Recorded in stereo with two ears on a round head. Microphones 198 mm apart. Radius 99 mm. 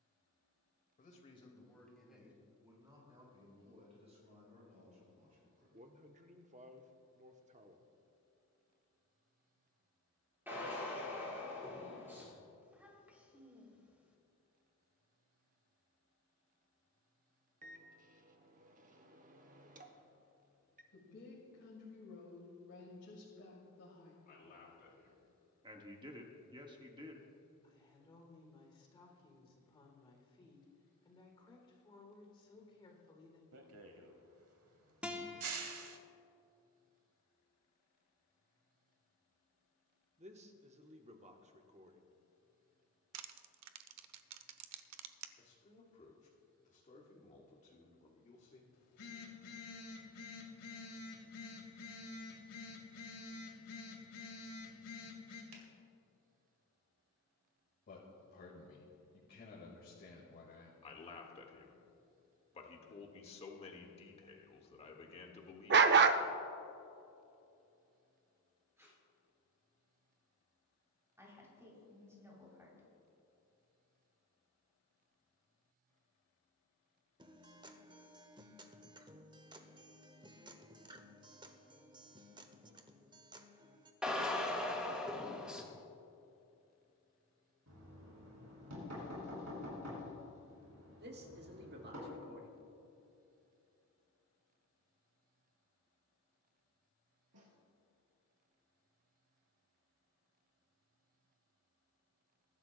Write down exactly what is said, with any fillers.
For this reason, the word innate would not now be employed to describe our knowledge of Washington. one hundred five North Tower. Puppy. The big country road ran just back of the height. I laughed at him. And he did it. Yes, he did. I had only my stockings upon my feet, and I crept forward so carefully that... Again. This is a LibriVox recording. As spring approached, the starving multitude were Mulesy. But, pardon me, you cannot understand what I... I laughed at him, but he told me so many details that I began to believe. I had faith in his noble heart. This is a LibriVox recording.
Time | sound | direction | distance
1.0 | a man speaking | 35° left (ahead or behind) | 1.8 m
5.7 | a man speaking | 30° right (ahead or behind) | 0.8 m
10.5 | a drill | 10° right (ahead or behind) | 5 m
12.6 | a child speaking | 5° right (ahead or behind) | 2 m
17.6 | a microwave | 35° right (ahead or behind) | 0.8 m
20.9 | a woman speaking | 60° left (ahead or behind) | 2.5 m
24.2 | a man speaking | 45° left (ahead or behind) | 3 m
25.6 | a man speaking | 20° right (ahead or behind) | 1.2 m
27.6 | a woman speaking | 20° left (ahead or behind) | 2 m
33.5 | a rattle | 65° right (ahead or behind) | 1.0 m
35.0 | a guitar | 5° right (ahead or behind) | 1.0 m
40.2 | a man speaking | 30° right (ahead or behind) | 1.0 m
43.1 | crushing | 80° right | 0.6 m
45.4 | a man speaking | 30° left (ahead or behind) | 1.6 m
48.7 | a phone buzzing | 65° left (ahead or behind) | 2.5 m
55.5 | a finger snap | 65° right (ahead or behind) | 2.5 m
57.9 | a man speaking | 40° left (ahead or behind) | 1.8 m
60.8 | a man speaking | 25° left (ahead or behind) | 1.4 m
65.7 | a dog barking | 45° right (ahead or behind) | 0.5 m
68.8 | tape being pulled | 10° right (ahead or behind) | 3.5 m
71.2 | a woman speaking | 15° right (ahead or behind) | 3 m
77.2 | a guitar | 20° right (ahead or behind) | 0.6 m
84.0 | a drill | 5° right (ahead or behind) | 1.3 m
87.7 | knocking | 70° right (ahead or behind) | 4.5 m
91.0 | a man speaking | 45° right (ahead or behind) | 1.6 m
97.3 | a snare drum | 75° right (ahead or behind) | 2.5 m